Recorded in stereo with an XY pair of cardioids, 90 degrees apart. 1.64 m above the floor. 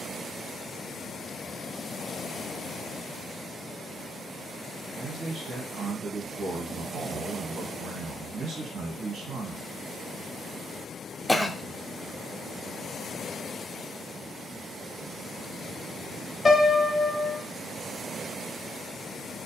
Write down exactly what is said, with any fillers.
As they stepped onto the floor of the hall and looked round, Missus Knightley smiled.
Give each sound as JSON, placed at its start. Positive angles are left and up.
{"t": 5.0, "sound": "a man speaking", "azimuth_deg": -70, "distance_m": 0.9}
{"t": 11.3, "sound": "a cough", "azimuth_deg": 5, "distance_m": 0.5}
{"t": 16.4, "sound": "a piano", "azimuth_deg": 35, "distance_m": 0.7}